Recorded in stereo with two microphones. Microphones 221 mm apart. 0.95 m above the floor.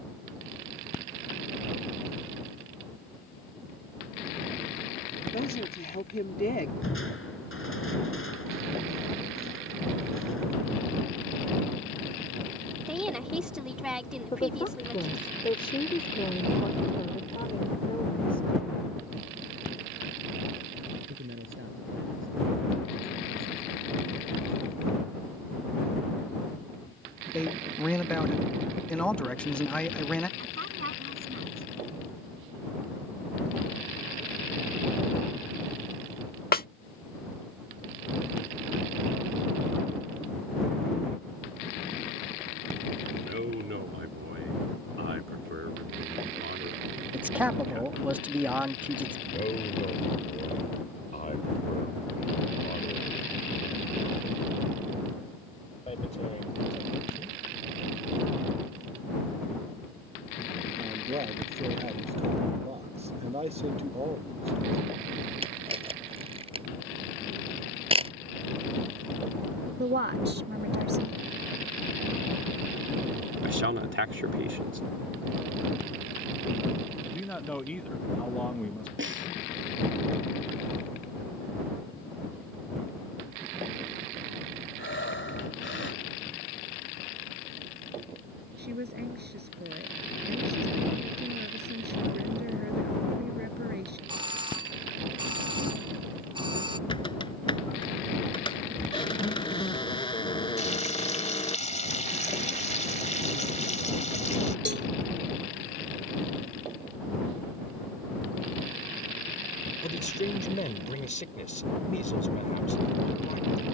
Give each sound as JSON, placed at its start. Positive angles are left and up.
{"t": 5.3, "sound": "a woman speaking", "side_deg": 45}
{"t": 6.8, "sound": "crushing", "side_deg": 80}
{"t": 12.9, "sound": "a woman speaking", "side_deg": -5}
{"t": 14.3, "sound": "a woman speaking", "side_deg": 25}
{"t": 21.1, "sound": "a man speaking", "side_deg": -70}
{"t": 27.3, "sound": "a man speaking", "side_deg": 5}
{"t": 30.4, "sound": "a woman speaking", "side_deg": -75}
{"t": 36.5, "sound": "a snare drum", "side_deg": 45}
{"t": 43.2, "sound": "a man speaking", "side_deg": -70}
{"t": 47.1, "sound": "a man speaking", "side_deg": -10}
{"t": 49.2, "sound": "a man speaking", "side_deg": 40}
{"t": 55.9, "sound": "tearing paper", "side_deg": 30}
{"t": 60.8, "sound": "a man speaking", "side_deg": -30}
{"t": 65.4, "sound": "a camera shutter", "side_deg": -25}
{"t": 69.8, "sound": "a woman speaking", "side_deg": -50}
{"t": 73.4, "sound": "a man speaking", "side_deg": -65}
{"t": 77.0, "sound": "a man speaking", "side_deg": 5}
{"t": 79.0, "sound": "a snare drum", "side_deg": -65}
{"t": 84.8, "sound": "breathing", "side_deg": 70}
{"t": 88.6, "sound": "a woman speaking", "side_deg": -50}
{"t": 94.1, "sound": "a doorbell", "side_deg": -20}
{"t": 96.9, "sound": "a squeak", "side_deg": 25}
{"t": 100.6, "sound": "frying", "side_deg": 35}
{"t": 104.7, "sound": "a cowbell", "side_deg": -55}
{"t": 109.8, "sound": "a man speaking", "side_deg": 35}